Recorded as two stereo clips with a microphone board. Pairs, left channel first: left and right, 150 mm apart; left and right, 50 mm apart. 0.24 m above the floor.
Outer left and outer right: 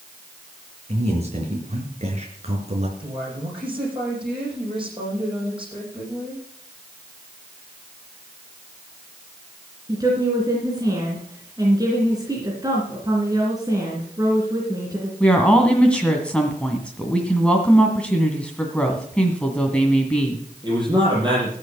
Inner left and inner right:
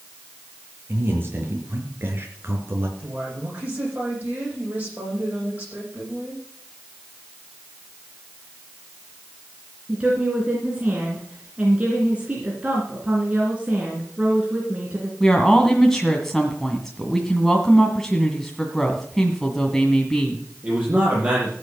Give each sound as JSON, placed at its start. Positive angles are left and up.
{"t": 0.9, "sound": "a man speaking", "side_deg": -45, "distance_m": 5.0}
{"t": 3.0, "sound": "a woman speaking", "side_deg": -35, "distance_m": 9.5}
{"t": 9.9, "sound": "a woman speaking", "side_deg": -25, "distance_m": 3.0}
{"t": 15.2, "sound": "a woman speaking", "side_deg": 5, "distance_m": 1.9}
{"t": 20.6, "sound": "a man speaking", "side_deg": -30, "distance_m": 6.5}